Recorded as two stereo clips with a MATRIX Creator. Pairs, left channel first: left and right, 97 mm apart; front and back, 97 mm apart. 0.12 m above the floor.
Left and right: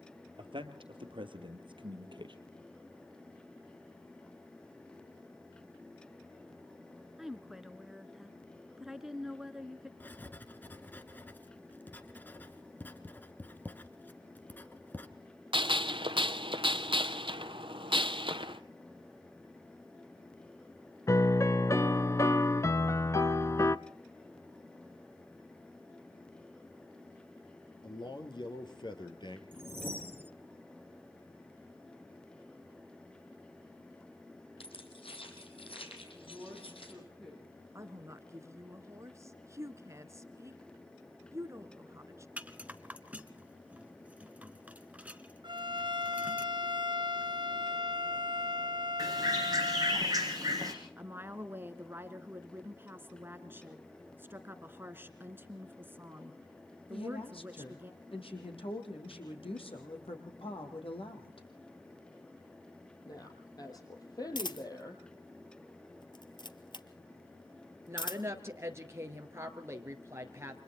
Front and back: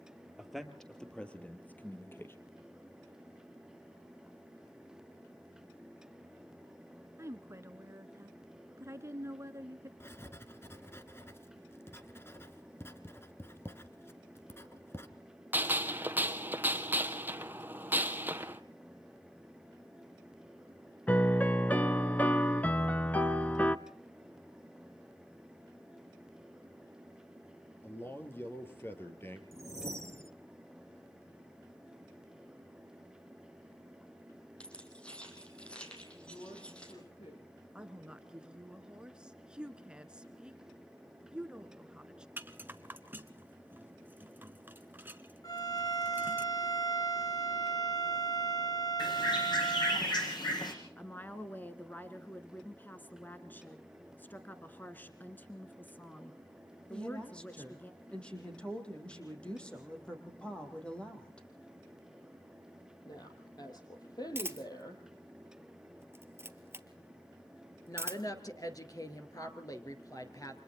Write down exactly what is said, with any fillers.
Effect of the President's communication. I am quite aware of that, but I didn't know whether you could... A long yellow feather dangled. I will not give you a horse. You can't speak. You don't know how to... A mile away, the rider who had ridden past the wagon shed struck up a harsh, untuneful song, the he words of which her, began... And she had told him she would do so if her papa would allow it. Now, as for Finney there... Not enough to educate him properly, replied Pat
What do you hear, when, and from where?
0.4 s a man speaking: 95° right, 2.5 m; by 2.4 s 65° right, 3 m
7.2 s a woman speaking: 170° right, 1.3 m
10.0 s writing: 40° left, 1.4 m
15.5 s a gunshot: 110° right, 1.0 m
21.1 s a piano: 65° left, 0.6 m
27.8 s a man speaking: 65° left, 3 m
29.5 s a whoosh: 145° right, 1.0 m
34.6 s keys jangling: 80° left, 3.5 m
36.1 s a woman speaking: 5° left, 10 m
37.8 s a woman speaking: 110° right, 1.4 m
42.4 s a rattle: 145° right, 1.0 m
45.4 s a violin: 50° right, 1.2 m
49.0 s a bird: 40° right, 5.5 m
51.0 s a woman speaking: 50° right, 1.2 m
56.9 s a woman speaking: 80° left, 4 m
63.0 s a woman speaking: 45° left, 4 m
64.3 s a camera shutter: 120° left, 1.3 m
67.9 s a woman speaking: 35° right, 2.5 m